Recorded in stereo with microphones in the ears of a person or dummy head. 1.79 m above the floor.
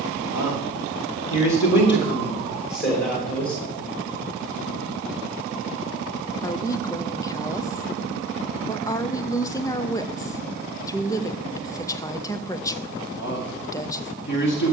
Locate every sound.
0.3 s a man speaking: 85° left, 2 m; by 3.5 s 40° left (ahead or behind), 3.5 m
6.4 s a woman speaking: 20° left (ahead or behind), 0.6 m
13.2 s a man speaking: 60° left (ahead or behind), 2 m